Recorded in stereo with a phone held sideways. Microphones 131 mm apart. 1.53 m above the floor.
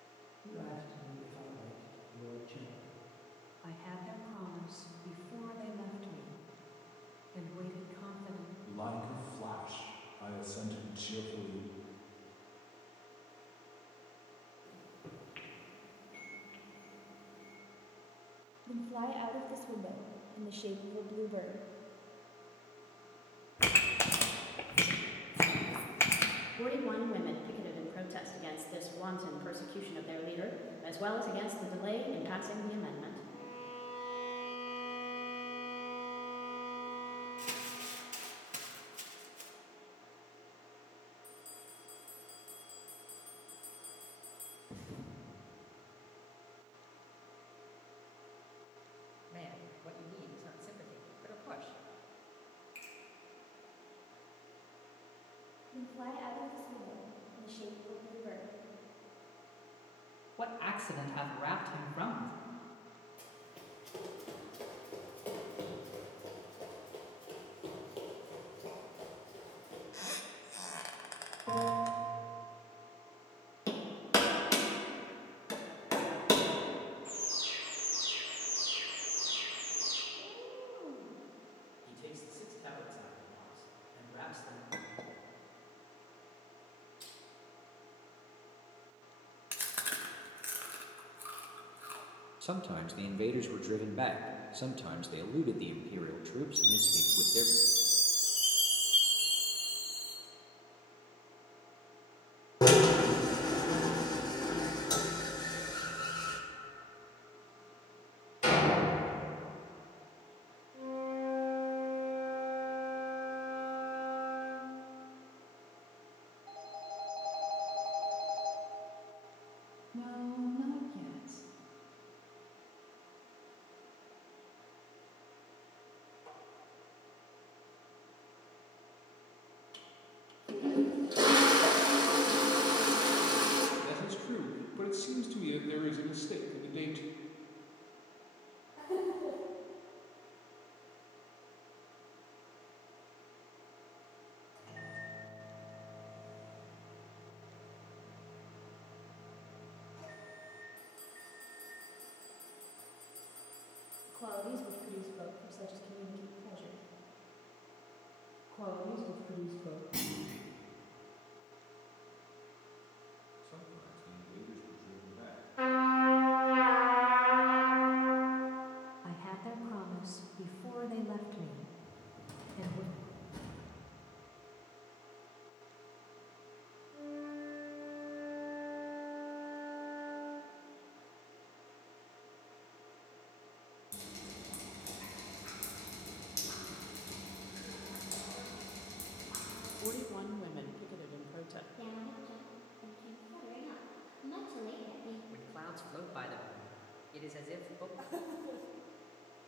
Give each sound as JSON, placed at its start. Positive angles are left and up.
{"t": 0.4, "sound": "a man speaking", "side_deg": 20, "distance_m": 0.9}
{"t": 3.6, "sound": "a woman speaking", "side_deg": -5, "distance_m": 1.4}
{"t": 8.7, "sound": "a man speaking", "side_deg": 35, "distance_m": 1.6}
{"t": 14.7, "sound": "a microwave", "side_deg": 10, "distance_m": 1.5}
{"t": 18.7, "sound": "a woman speaking", "side_deg": -50, "distance_m": 0.7}
{"t": 23.6, "sound": "a pop", "side_deg": 20, "distance_m": 0.6}
{"t": 26.6, "sound": "a woman speaking", "side_deg": 15, "distance_m": 1.2}
{"t": 33.3, "sound": "a violin", "side_deg": 55, "distance_m": 0.6}
{"t": 37.4, "sound": "crumpling", "side_deg": -75, "distance_m": 0.9}
{"t": 41.2, "sound": "a bell", "side_deg": 40, "distance_m": 1.3}
{"t": 44.7, "sound": "a thud", "side_deg": -15, "distance_m": 0.8}
{"t": 49.3, "sound": "a man speaking", "side_deg": -5, "distance_m": 1.0}
{"t": 52.8, "sound": "a finger snap", "side_deg": 50, "distance_m": 1.6}
{"t": 55.7, "sound": "a woman speaking", "side_deg": 5, "distance_m": 1.9}
{"t": 60.4, "sound": "a man speaking", "side_deg": 45, "distance_m": 0.9}
{"t": 63.2, "sound": "running footsteps", "side_deg": -10, "distance_m": 2.0}
{"t": 69.9, "sound": "a squeak", "side_deg": 25, "distance_m": 0.6}
{"t": 71.5, "sound": "a bell", "side_deg": 5, "distance_m": 2.5}
{"t": 73.7, "sound": "hammering", "side_deg": 25, "distance_m": 1.0}
{"t": 77.0, "sound": "an alarm", "side_deg": -15, "distance_m": 1.5}
{"t": 80.1, "sound": "a cat meowing", "side_deg": -40, "distance_m": 1.2}
{"t": 81.8, "sound": "a man speaking", "side_deg": 45, "distance_m": 2.5}
{"t": 84.7, "sound": "a clink", "side_deg": -30, "distance_m": 0.6}
{"t": 87.0, "sound": "crushing", "side_deg": 40, "distance_m": 3.0}
{"t": 89.5, "sound": "chewing", "side_deg": -15, "distance_m": 0.7}
{"t": 92.4, "sound": "a man speaking", "side_deg": -45, "distance_m": 0.5}
{"t": 96.6, "sound": "a chime", "side_deg": -65, "distance_m": 1.7}
{"t": 102.6, "sound": "a drill", "side_deg": 30, "distance_m": 0.7}
{"t": 108.4, "sound": "a door slam", "side_deg": 70, "distance_m": 3.0}
{"t": 110.7, "sound": "a flute", "side_deg": -60, "distance_m": 1.3}
{"t": 116.5, "sound": "a phone ringing", "side_deg": -40, "distance_m": 0.6}
{"t": 119.9, "sound": "a woman speaking", "side_deg": -45, "distance_m": 0.6}
{"t": 126.3, "sound": "tapping", "side_deg": 35, "distance_m": 1.7}
{"t": 129.7, "sound": "a toilet flushing", "side_deg": -35, "distance_m": 0.8}
{"t": 133.8, "sound": "a man speaking", "side_deg": 55, "distance_m": 1.0}
{"t": 138.8, "sound": "laughter", "side_deg": 35, "distance_m": 2.0}
{"t": 144.6, "sound": "a microwave", "side_deg": 20, "distance_m": 2.0}
{"t": 150.8, "sound": "a bell", "side_deg": 5, "distance_m": 1.7}
{"t": 154.1, "sound": "a woman speaking", "side_deg": 0, "distance_m": 1.3}
{"t": 158.5, "sound": "a woman speaking", "side_deg": 35, "distance_m": 0.8}
{"t": 159.9, "sound": "a clunk", "side_deg": -5, "distance_m": 1.2}
{"t": 163.4, "sound": "a man speaking", "side_deg": 40, "distance_m": 2.0}
{"t": 165.6, "sound": "a trumpet", "side_deg": 20, "distance_m": 2.5}
{"t": 169.0, "sound": "a woman speaking", "side_deg": 20, "distance_m": 0.9}
{"t": 171.8, "sound": "a cupboard door", "side_deg": 30, "distance_m": 1.4}
{"t": 176.9, "sound": "a flute", "side_deg": -25, "distance_m": 0.7}
{"t": 183.9, "sound": "dripping", "side_deg": 25, "distance_m": 2.0}
{"t": 189.8, "sound": "a woman speaking", "side_deg": 35, "distance_m": 0.6}
{"t": 191.8, "sound": "a woman speaking", "side_deg": 45, "distance_m": 0.9}
{"t": 195.3, "sound": "a man speaking", "side_deg": 0, "distance_m": 1.2}
{"t": 198.0, "sound": "laughter", "side_deg": -25, "distance_m": 0.7}